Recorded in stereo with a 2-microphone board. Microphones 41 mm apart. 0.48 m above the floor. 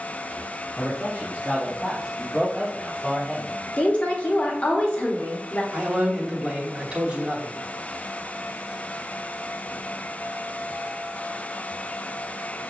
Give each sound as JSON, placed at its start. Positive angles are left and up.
{"t": 0.8, "sound": "a man speaking", "side_deg": 35, "distance_m": 0.9}
{"t": 3.8, "sound": "a woman speaking", "side_deg": 35, "distance_m": 1.2}
{"t": 5.7, "sound": "a man speaking", "side_deg": -25, "distance_m": 1.3}